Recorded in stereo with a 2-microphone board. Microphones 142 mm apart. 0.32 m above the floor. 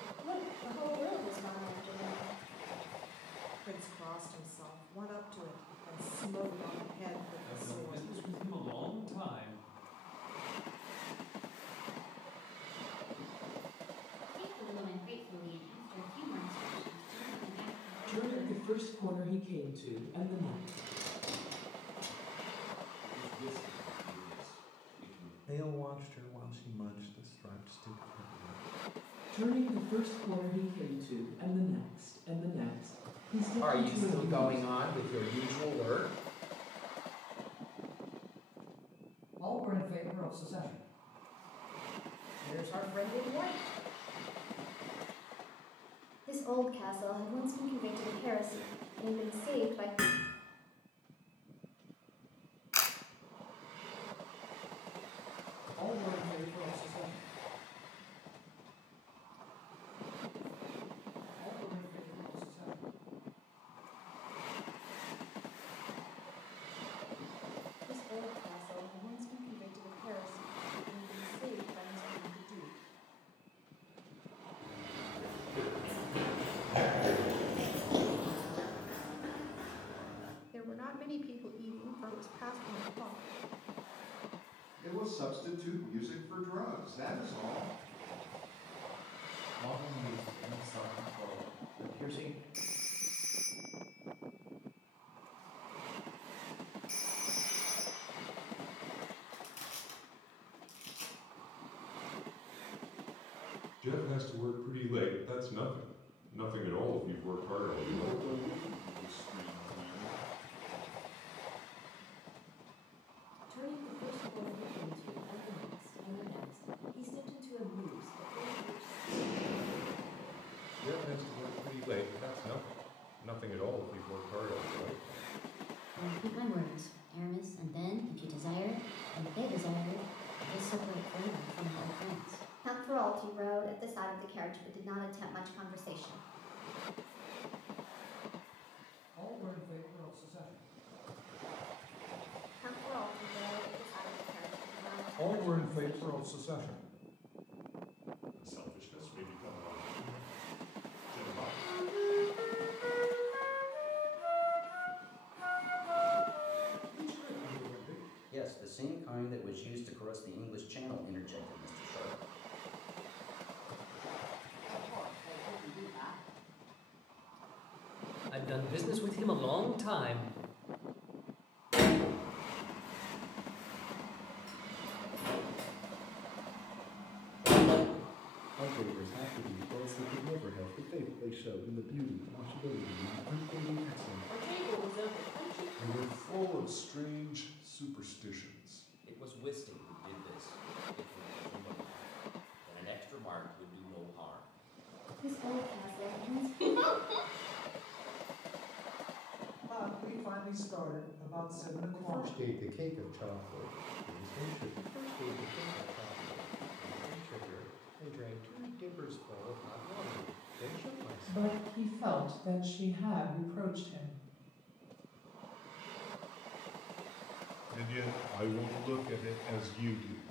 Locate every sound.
0.2 s a woman speaking: 30° left (ahead or behind), 1.4 m
3.6 s a woman speaking: 10° left (ahead or behind), 0.8 m
7.4 s a man speaking: 30° left (ahead or behind), 2.5 m
14.3 s a woman speaking: 60° left (ahead or behind), 2.5 m
18.1 s a woman speaking: 50° left (ahead or behind), 2.5 m
20.7 s tape being pulled: 20° right (ahead or behind), 0.8 m
23.0 s a man speaking: 50° right (ahead or behind), 2 m
25.5 s a man speaking: 20° left (ahead or behind), 0.9 m
29.3 s a woman speaking: 45° right (ahead or behind), 3.5 m
33.6 s a woman speaking: 10° left (ahead or behind), 0.8 m
39.4 s a man speaking: 55° left (ahead or behind), 2 m
42.4 s a man speaking: 20° left (ahead or behind), 1.2 m
46.3 s a woman speaking: 15° left (ahead or behind), 1.2 m
50.0 s hammering: 5° right (ahead or behind), 1.6 m
52.7 s a camera shutter: 20° left (ahead or behind), 0.5 m
55.8 s a man speaking: 60° left (ahead or behind), 1.8 m
61.4 s a man speaking: 55° right (ahead or behind), 3 m
67.9 s a woman speaking: 20° right (ahead or behind), 1.0 m
74.6 s running footsteps: 35° right (ahead or behind), 3.5 m; by 80.3 s 20° left (ahead or behind), 3 m
80.5 s a woman speaking: 5° left (ahead or behind), 0.9 m
84.8 s a man speaking: 55° right (ahead or behind), 2.5 m
89.6 s a man speaking: 55° right (ahead or behind), 2.5 m
92.5 s a phone ringing: 5° left (ahead or behind), 0.7 m
99.3 s crushing: 60° left (ahead or behind), 2.0 m
103.8 s a man speaking: 35° right (ahead or behind), 2.5 m
107.8 s a man speaking: 60° right (ahead or behind), 1.9 m
113.5 s a woman speaking: 45° left (ahead or behind), 2 m
119.1 s an explosion: 75° left (ahead or behind), 1.7 m
120.8 s a man speaking: 15° right (ahead or behind), 0.9 m
126.0 s a woman speaking: 35° left (ahead or behind), 1.1 m
132.6 s a woman speaking: 30° right (ahead or behind), 1.3 m
139.2 s a man speaking: 50° left (ahead or behind), 2.5 m
142.6 s a woman speaking: 15° left (ahead or behind), 1.0 m
145.2 s a man speaking: 20° left (ahead or behind), 1.1 m
148.4 s a man speaking: 25° left (ahead or behind), 2.5 m
151.6 s a flute: 15° right (ahead or behind), 1.2 m
156.9 s a man speaking: 20° left (ahead or behind), 2 m
158.3 s a man speaking: 20° left (ahead or behind), 1.2 m
164.7 s a woman speaking: 30° left (ahead or behind), 1.6 m
168.3 s a man speaking: centre (ahead or behind), 0.8 m
171.7 s a door slam: 25° right (ahead or behind), 3 m
178.6 s a man speaking: 15° right (ahead or behind), 1.1 m
184.3 s a woman speaking: 25° left (ahead or behind), 0.9 m
185.8 s a man speaking: 30° left (ahead or behind), 1.3 m
189.1 s a man speaking: 40° left (ahead or behind), 1.2 m
195.2 s a woman speaking: 30° right (ahead or behind), 3.5 m
196.6 s a giggle: 75° right (ahead or behind), 0.6 m
199.7 s a woman speaking: 25° left (ahead or behind), 1.9 m
201.9 s a man speaking: 30° right (ahead or behind), 1.2 m
204.8 s a man speaking: 5° left (ahead or behind), 1.1 m
211.3 s a woman speaking: 30° right (ahead or behind), 1.6 m
217.7 s a man speaking: 5° right (ahead or behind), 1.0 m